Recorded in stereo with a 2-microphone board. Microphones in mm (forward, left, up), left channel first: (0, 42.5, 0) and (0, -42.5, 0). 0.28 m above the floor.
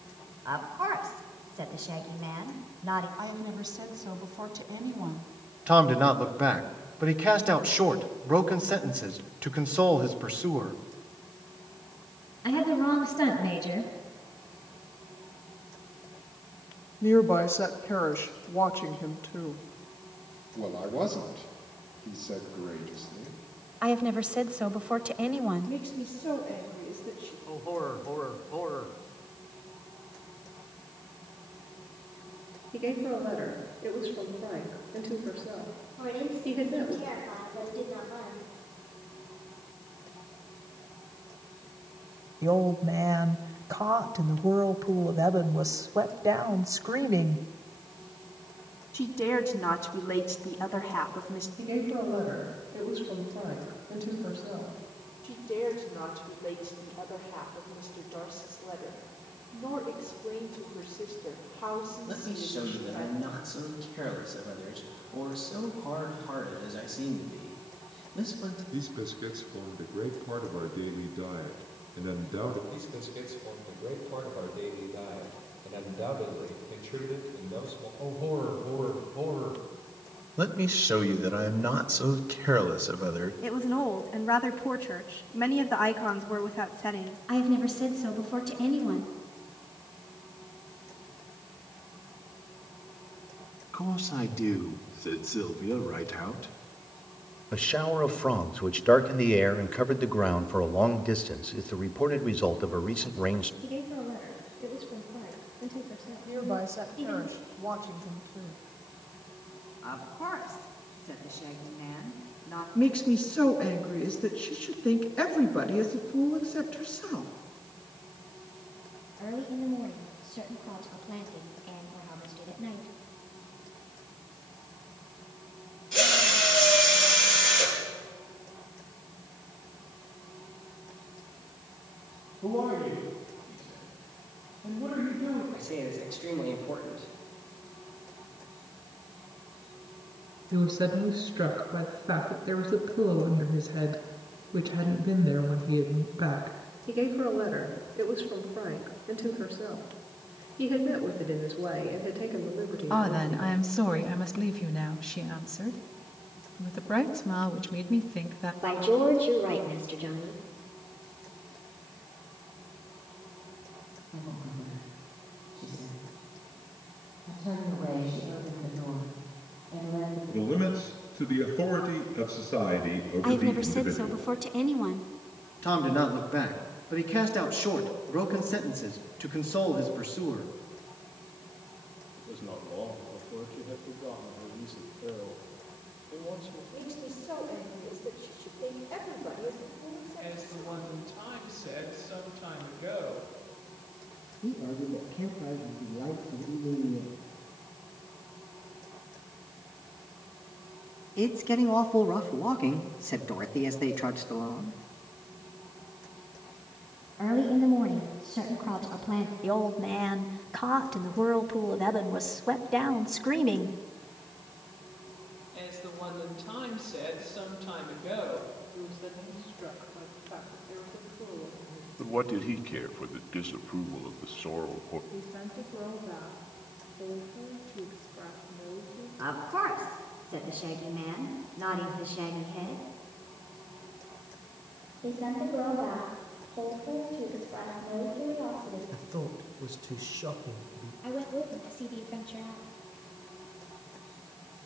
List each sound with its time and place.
0.5 s a woman speaking: 30° right (ahead or behind), 2 m
3.2 s a woman speaking: 45° right (ahead or behind), 2.5 m
5.7 s a man speaking: 15° right (ahead or behind), 1.3 m
12.4 s a woman speaking: 45° left (ahead or behind), 4.5 m
17.0 s a woman speaking: 30° left (ahead or behind), 1.2 m
20.6 s a man speaking: centre (ahead or behind), 5 m
23.8 s a woman speaking: 15° right (ahead or behind), 0.9 m
25.6 s a woman speaking: 20° left (ahead or behind), 7 m
27.5 s a man speaking: 25° left (ahead or behind), 1.6 m
32.7 s a woman speaking: 20° right (ahead or behind), 6 m
36.0 s a woman speaking: 15° right (ahead or behind), 8.5 m
42.4 s a woman speaking: 40° right (ahead or behind), 1.1 m
48.9 s a woman speaking: 30° left (ahead or behind), 2.5 m
51.6 s a woman speaking: 40° right (ahead or behind), 7.5 m
55.2 s a woman speaking: 25° left (ahead or behind), 6.5 m
62.1 s a man speaking: centre (ahead or behind), 8 m
68.7 s a man speaking: 55° right (ahead or behind), 3.5 m
72.7 s a man speaking: 35° right (ahead or behind), 8 m
78.0 s a man speaking: 35° right (ahead or behind), 5.5 m
80.4 s a man speaking: 25° right (ahead or behind), 1.3 m
83.4 s a woman speaking: 25° left (ahead or behind), 1.8 m
87.3 s a woman speaking: centre (ahead or behind), 4 m
93.7 s a man speaking: 30° left (ahead or behind), 2 m
97.5 s a man speaking: 15° left (ahead or behind), 1.0 m
103.6 s a woman speaking: 5° left (ahead or behind), 6 m
106.2 s a woman speaking: 35° right (ahead or behind), 1.8 m
109.8 s a woman speaking: 30° left (ahead or behind), 3 m
112.8 s a woman speaking: 10° left (ahead or behind), 3 m
119.2 s a woman speaking: 5° left (ahead or behind), 5.5 m
125.9 s a drill: 5° left (ahead or behind), 7 m
132.4 s a man speaking: centre (ahead or behind), 8.5 m
135.5 s a man speaking: 15° left (ahead or behind), 8.5 m
140.5 s a woman speaking: 55° right (ahead or behind), 3.5 m
146.9 s a woman speaking: 25° right (ahead or behind), 3.5 m
152.9 s a woman speaking: 5° left (ahead or behind), 1.8 m
158.6 s a woman speaking: 25° right (ahead or behind), 4.5 m
164.1 s a woman speaking: 5° right (ahead or behind), 9 m
170.3 s a man speaking: 45° left (ahead or behind), 5.5 m
173.2 s a woman speaking: centre (ahead or behind), 2 m
175.6 s a man speaking: 25° left (ahead or behind), 3.5 m
182.2 s a man speaking: 5° left (ahead or behind), 8 m
186.7 s a woman speaking: 30° left (ahead or behind), 7.5 m
190.2 s a woman speaking: 40° right (ahead or behind), 6.5 m
194.4 s a man speaking: 40° left (ahead or behind), 7.5 m
201.2 s a man speaking: 25° left (ahead or behind), 1.9 m
207.2 s a woman speaking: 5° left (ahead or behind), 3 m
209.4 s a woman speaking: centre (ahead or behind), 1.8 m
215.5 s a woman speaking: 5° left (ahead or behind), 8 m
218.7 s a woman speaking: 15° right (ahead or behind), 7 m
222.0 s a man speaking: 10° left (ahead or behind), 1.0 m
225.1 s a woman speaking: 10° right (ahead or behind), 5 m
229.2 s a woman speaking: 25° right (ahead or behind), 4 m
235.0 s a woman speaking: 40° right (ahead or behind), 5.5 m
238.9 s a man speaking: 40° right (ahead or behind), 2.5 m
241.0 s a woman speaking: 10° left (ahead or behind), 7.5 m